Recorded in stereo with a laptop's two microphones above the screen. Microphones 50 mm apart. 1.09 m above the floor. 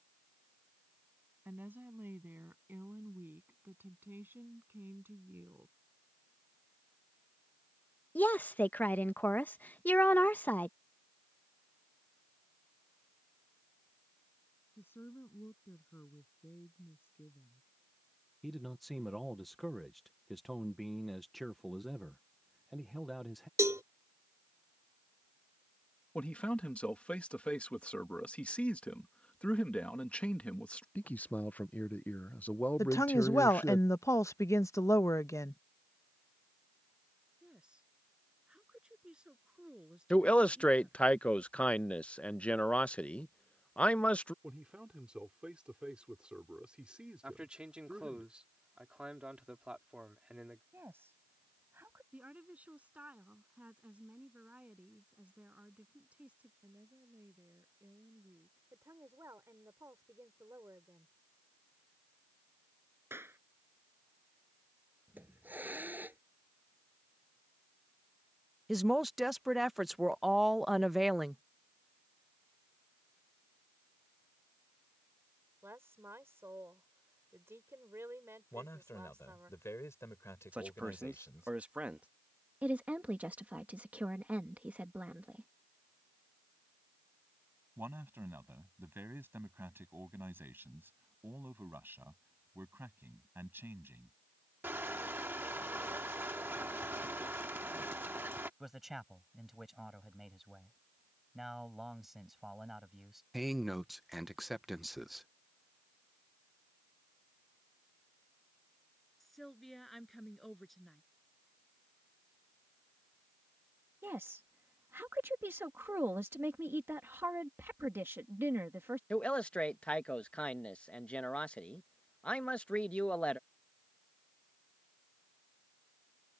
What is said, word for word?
And as I lay there, ill and weak, the temptation came to yield. Yes, they cried in chorus, you're on our side. The servant looked at her with vague misgiving. He did not seem at all discouraged, his tone being as cheerful as ever, and he held out his hand. When he found himself face to face with Cerberus, he seized him, threw him down, and chained him with... Dinky smiled from ear to ear, as a well-bred terrier should. The tongue is well, should. And the pulse begins to lower again. Yes. How could you be so cruel as to... To illustrate Tycho's kindness and generosity, I must... When he found himself face to face with Cerberus, he seized After him. After changing clothes, him. I climbed onto the platform, and in the... Yes. How could... The artificial style has as many varieties as there are different tastes. And as I lay there, ill and weak... The tongue is well, and the pulse begins to lower again. His most desperate efforts were all unavailing. Bless my soul. The deacon really meant business. One after another, summer. The various democratic Such organizations... persons or his friends. It is amply justified to secure an end, he said blandly. One after another, the various democratic organizations all over Russia were cracking and changing. It was the chapel into which Otto had made his way, now long since fallen out of use. Paying notes and acceptances. Sylvia, I'm coming over tonight. Yes. How could you be so cruel as to make me eat that horrid pepper dish at dinner the first... To illustrate Tycho's kindness and generosity, I must read you a letter.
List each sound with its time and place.
1.4 s a woman speaking: 40° right (ahead or behind); by 5.8 s 50° right (ahead or behind)
8.2 s a woman speaking: 35° left (ahead or behind)
14.8 s a woman speaking: 45° left (ahead or behind)
18.4 s a man speaking: 5° left (ahead or behind)
23.6 s a cowbell: 85° right
26.1 s a man speaking: 30° left (ahead or behind)
30.9 s a man speaking: 35° left (ahead or behind)
32.8 s a woman speaking: 80° left
37.4 s a woman speaking: 20° right (ahead or behind)
40.1 s a man speaking: 25° left (ahead or behind)
44.4 s a man speaking: 20° right (ahead or behind)
47.2 s a man speaking: 20° right (ahead or behind)
50.7 s a woman speaking: 55° right (ahead or behind)
52.1 s a woman speaking: 30° right (ahead or behind)
56.6 s a woman speaking: 75° right (ahead or behind)
58.7 s a woman speaking: 75° right (ahead or behind)
63.1 s a clap: 50° right (ahead or behind)
65.1 s a hiss: 40° right (ahead or behind)
68.7 s a woman speaking: centre (ahead or behind)
75.6 s a woman speaking: 60° right (ahead or behind)
78.5 s a man speaking: 65° left (ahead or behind)
80.5 s a man speaking: 30° right (ahead or behind)
82.6 s a woman speaking: 30° right (ahead or behind)
87.8 s a man speaking: 45° right (ahead or behind)
94.6 s crushing: 45° right (ahead or behind)
98.6 s a man speaking: 5° right (ahead or behind)
103.3 s a man speaking: centre (ahead or behind)
109.2 s a woman speaking: centre (ahead or behind)
114.0 s a woman speaking: 50° right (ahead or behind)
119.1 s a man speaking: 25° left (ahead or behind)